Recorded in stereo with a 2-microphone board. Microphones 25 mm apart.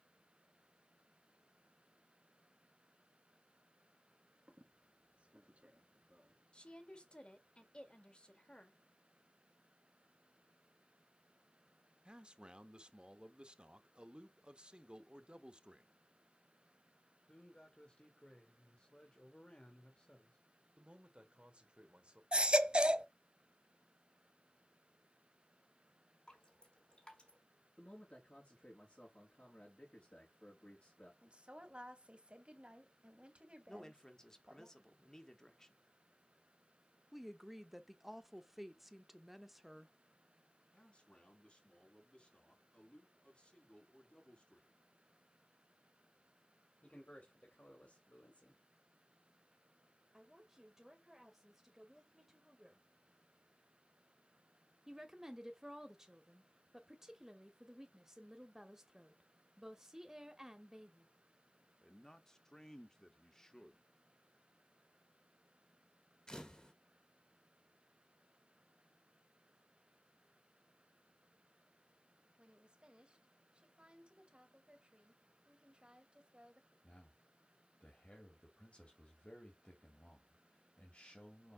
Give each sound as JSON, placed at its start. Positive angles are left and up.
{"t": 4.5, "sound": "a squeak", "side_deg": -70, "distance_m": 1.5}
{"t": 6.5, "sound": "a woman speaking", "side_deg": 45, "distance_m": 2.0}
{"t": 12.1, "sound": "a man speaking", "side_deg": -40, "distance_m": 1.0}
{"t": 17.3, "sound": "a man speaking", "side_deg": 40, "distance_m": 1.9}
{"t": 20.8, "sound": "a man speaking", "side_deg": -50, "distance_m": 1.9}
{"t": 22.3, "sound": "a baby crying", "side_deg": -50, "distance_m": 0.8}
{"t": 26.3, "sound": "dripping", "side_deg": 40, "distance_m": 5.0}
{"t": 27.8, "sound": "a man speaking", "side_deg": 45, "distance_m": 4.5}
{"t": 31.2, "sound": "a woman speaking", "side_deg": -50, "distance_m": 3.0}
{"t": 33.7, "sound": "a man speaking", "side_deg": 25, "distance_m": 1.3}
{"t": 37.1, "sound": "a woman speaking", "side_deg": -5, "distance_m": 0.8}
{"t": 40.7, "sound": "a man speaking", "side_deg": 45, "distance_m": 5.0}
{"t": 46.8, "sound": "a man speaking", "side_deg": 60, "distance_m": 2.5}
{"t": 50.1, "sound": "a woman speaking", "side_deg": -15, "distance_m": 2.0}
{"t": 54.9, "sound": "a woman speaking", "side_deg": -15, "distance_m": 1.1}
{"t": 61.8, "sound": "a man speaking", "side_deg": 25, "distance_m": 1.2}
{"t": 66.3, "sound": "a camera shutter", "side_deg": 30, "distance_m": 1.8}
{"t": 72.4, "sound": "a woman speaking", "side_deg": -45, "distance_m": 2.5}
{"t": 76.8, "sound": "a man speaking", "side_deg": 55, "distance_m": 3.0}